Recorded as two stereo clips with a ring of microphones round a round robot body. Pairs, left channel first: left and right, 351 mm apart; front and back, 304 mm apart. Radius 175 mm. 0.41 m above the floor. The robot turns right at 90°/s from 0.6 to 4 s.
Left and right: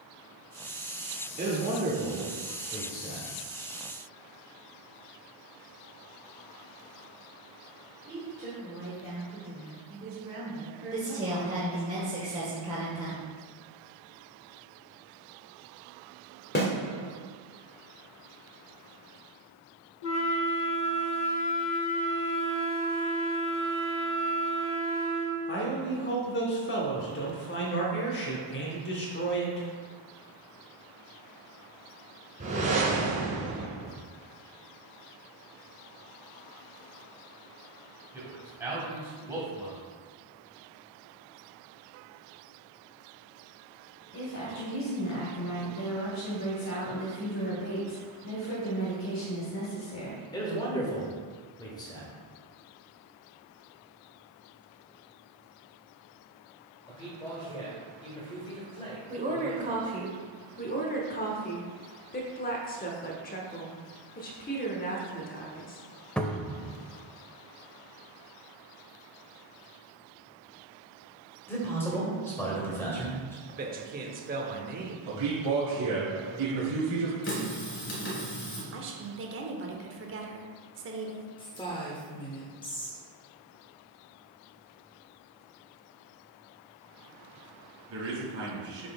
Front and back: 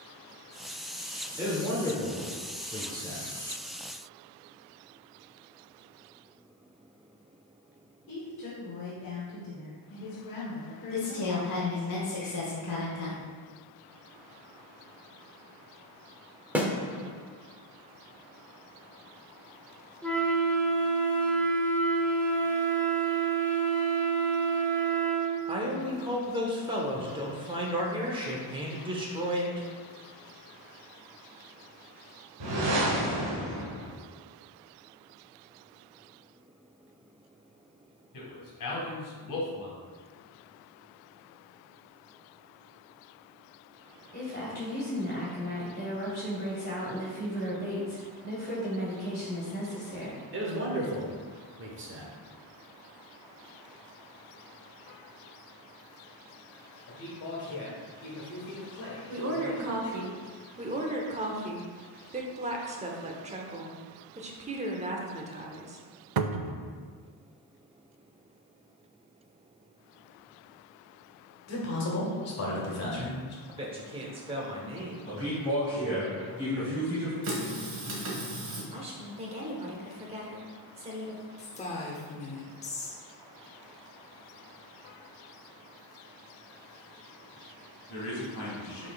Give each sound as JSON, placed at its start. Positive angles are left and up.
{"t": 1.4, "sound": "a man speaking", "azimuth_deg": -115, "distance_m": 1.3}
{"t": 8.1, "sound": "a woman speaking", "azimuth_deg": -35, "distance_m": 1.5}
{"t": 10.9, "sound": "a woman speaking", "azimuth_deg": -25, "distance_m": 1.3}
{"t": 16.6, "sound": "a snare drum", "azimuth_deg": 100, "distance_m": 1.4}
{"t": 20.0, "sound": "a flute", "azimuth_deg": 85, "distance_m": 1.0}
{"t": 25.5, "sound": "a man speaking", "azimuth_deg": 120, "distance_m": 0.9}
{"t": 32.4, "sound": "a whoosh", "azimuth_deg": -160, "distance_m": 1.8}
{"t": 38.1, "sound": "a man speaking", "azimuth_deg": -15, "distance_m": 2.5}
{"t": 44.1, "sound": "a woman speaking", "azimuth_deg": 55, "distance_m": 2.0}
{"t": 50.3, "sound": "a man speaking", "azimuth_deg": 160, "distance_m": 1.2}
{"t": 56.9, "sound": "a man speaking", "azimuth_deg": 10, "distance_m": 1.8}
{"t": 59.1, "sound": "a woman speaking", "azimuth_deg": -155, "distance_m": 1.2}
{"t": 60.6, "sound": "a woman speaking", "azimuth_deg": 130, "distance_m": 0.9}
{"t": 66.2, "sound": "a cupboard door", "azimuth_deg": 175, "distance_m": 0.5}
{"t": 71.5, "sound": "a man speaking", "azimuth_deg": 10, "distance_m": 1.9}
{"t": 73.5, "sound": "a man speaking", "azimuth_deg": -125, "distance_m": 0.8}
{"t": 75.1, "sound": "a man speaking", "azimuth_deg": -70, "distance_m": 2.5}
{"t": 77.2, "sound": "a running tap", "azimuth_deg": 150, "distance_m": 1.7}
{"t": 78.7, "sound": "a woman speaking", "azimuth_deg": -120, "distance_m": 0.9}
{"t": 81.4, "sound": "a woman speaking", "azimuth_deg": 30, "distance_m": 0.8}
{"t": 87.9, "sound": "a man speaking", "azimuth_deg": -40, "distance_m": 2.5}